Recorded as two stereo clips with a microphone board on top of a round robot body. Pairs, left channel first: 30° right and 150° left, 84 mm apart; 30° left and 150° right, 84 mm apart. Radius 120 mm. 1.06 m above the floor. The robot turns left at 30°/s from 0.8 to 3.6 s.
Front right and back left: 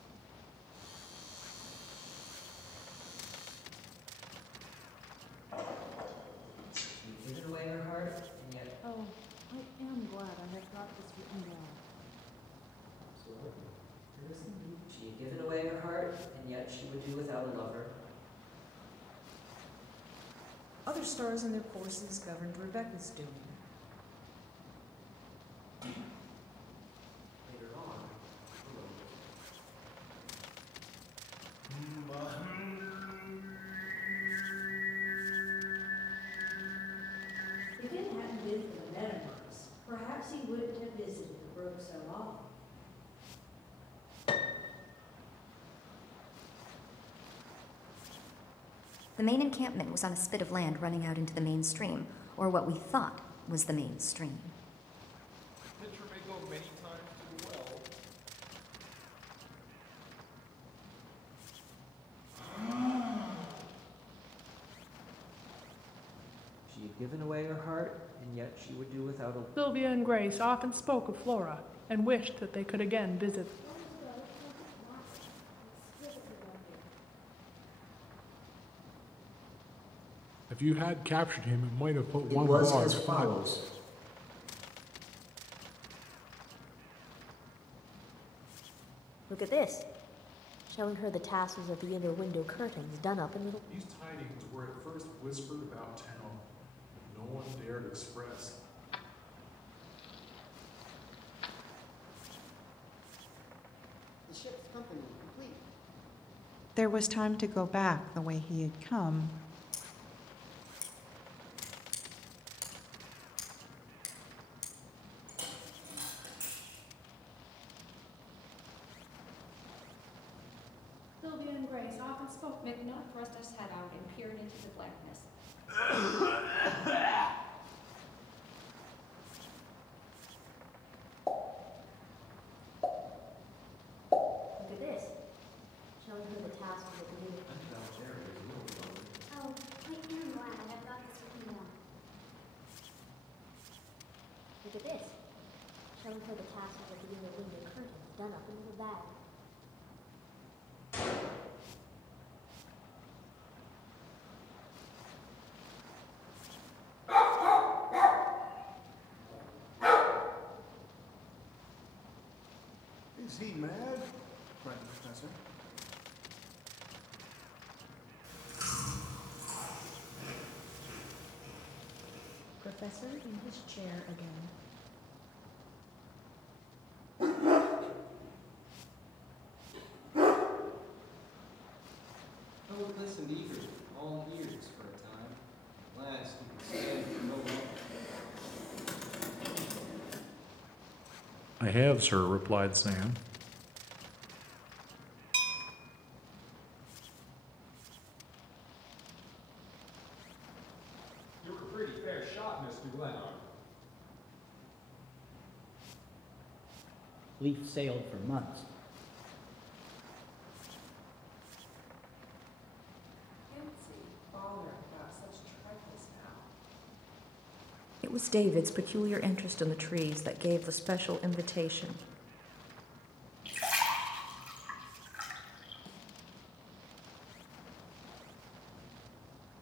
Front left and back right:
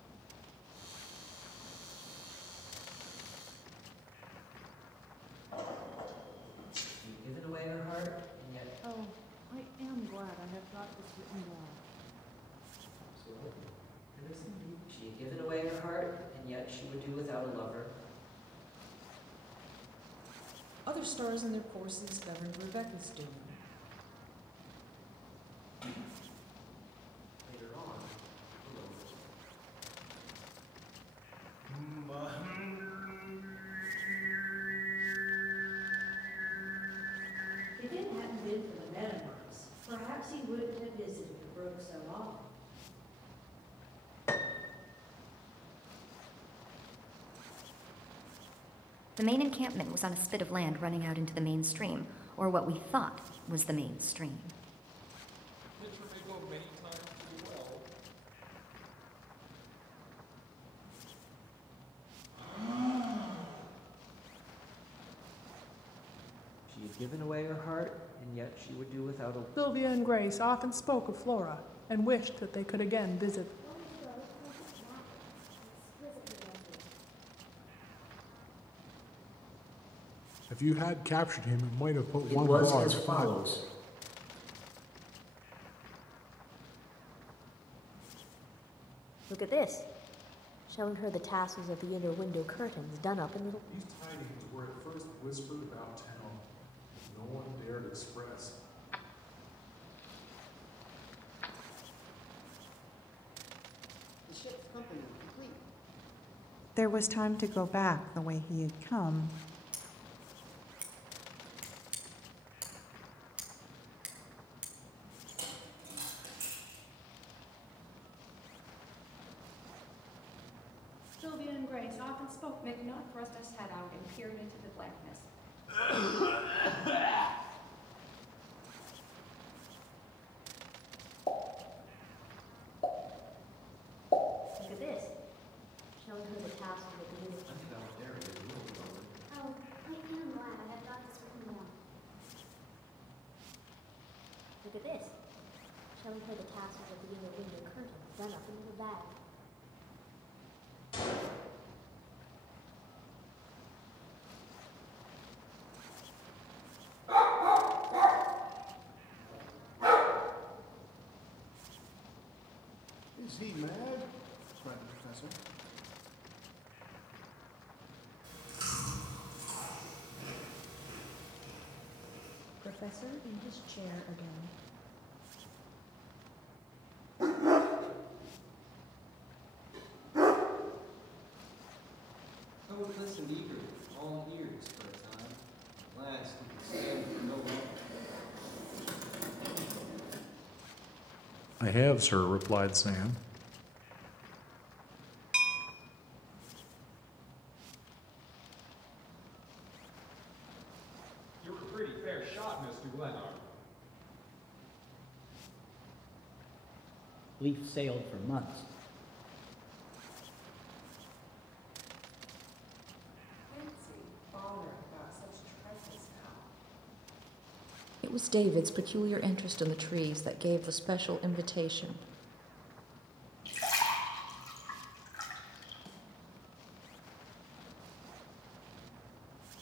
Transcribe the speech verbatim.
You've hidden away her heart, and yet... Oh, I am glad I have got this written down. Absolutely. She had given away her heart, and yet she would do without a lover. Other stars in their courses governed Rebecca's doom. Later on, if it hadn't been for the Metamorphs, perhaps he wouldn't have visited the brook so often. The main encampment was on a spit of land running out into the main stream, or what we thought was the main stream. Picture may go many times too well. She had given away her heart, and yet she would do without a... Sylvia and Grace often spoke of Flora, and wished that they could again visit. If you had captured him, it might have put it one was as follows. Look at this, showing her the tassels of the inner window curtains done up in little... These tidings were at first whispered about town. No one dared express. The ship's company complete. There was time to go back the way he had come. Sylvia and Grace often spoke. McNaught thrust his head out and peered into the blackness. Look at this. Showing her the tassels of the new. I felt very little. Oh, I am glad I have got this written down. Look at this. Showing her the tassels of the inner window curtains done up in a little bag. Is he mad? Cried the professor. Professor in his chair again. I would listen eagerly, all ears for a time. At last he could stand for no longer. I have, sir, replied Sam. You're a pretty fair shot, Mister Glenarm. Leaf sailed for months. It was David's peculiar interest in the trees that gave the special invitation.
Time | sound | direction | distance
5.5 | a splash | 25° left | 4.5 m
6.9 | a man speaking | 25° right | 6.5 m
8.8 | a woman speaking | 75° right | 0.7 m
13.0 | a man speaking | 110° left | 7 m
14.9 | a man speaking | 105° left | 5 m
20.9 | a woman speaking | 155° right | 1.5 m
25.8 | a sliding door | 110° left | 8.5 m
27.4 | a man speaking | 100° left | 4.5 m
31.7 | singing | 70° right | 2.5 m
37.8 | a woman speaking | 85° right | 4.5 m
44.3 | a piano | 30° right | 0.8 m
49.2 | a woman speaking | 80° right | 0.8 m
55.6 | a man speaking | 140° right | 1.7 m
62.3 | a blender | 140° right | 6 m
66.7 | a man speaking | 90° left | 0.7 m
69.6 | a woman speaking | 75° left | 0.6 m
73.6 | a woman speaking | 35° right | 3 m
80.5 | a man speaking | 80° left | 0.6 m
82.3 | a man speaking | 95° left | 2 m
89.3 | a woman speaking | straight ahead | 0.8 m
93.7 | a man speaking | 70° left | 3.5 m
98.9 | keys jangling | 35° right | 0.6 m
104.3 | a man speaking | 5° left | 1.8 m
106.8 | a woman speaking | 40° left | 0.6 m
109.7 | scissors | 75° right | 1.1 m
115.3 | a dropped coin | 175° right | 4 m
121.2 | a woman speaking | 110° left | 3 m
122.6 | a woman speaking | 35° right | 2 m
125.7 | a cough | 25° left | 0.8 m
131.3 | a pop | 55° left | 1.3 m
134.6 | a woman speaking | 110° left | 3 m
137.5 | a man speaking | 70° right | 2.5 m
139.3 | a woman speaking | 100° right | 2.5 m
144.6 | a woman speaking | straight behind | 1.3 m
150.9 | a gunshot | 30° left | 4 m
157.1 | a dog barking | 120° right | 5.5 m
163.2 | a man speaking | 20° left | 1.5 m
168.2 | chewing | 165° right | 5 m
172.5 | a woman speaking | 10° left | 1.0 m
177.2 | a dog barking | 165° left | 0.7 m
182.7 | a man speaking | straight behind | 2.5 m
186.6 | typing on a keyboard | 115° right | 2.5 m
191.6 | a man speaking | 85° left | 0.5 m
195.3 | a bell | 130° left | 0.5 m
201.4 | a man speaking | 75° right | 6 m
207.4 | a man speaking | 90° left | 0.9 m
213.5 | a woman speaking | 25° right | 5 m
218.0 | a woman speaking | 150° right | 0.7 m
223.4 | a splash | 80° left | 1.4 m
225.8 | a snare drum | 60° right | 2.5 m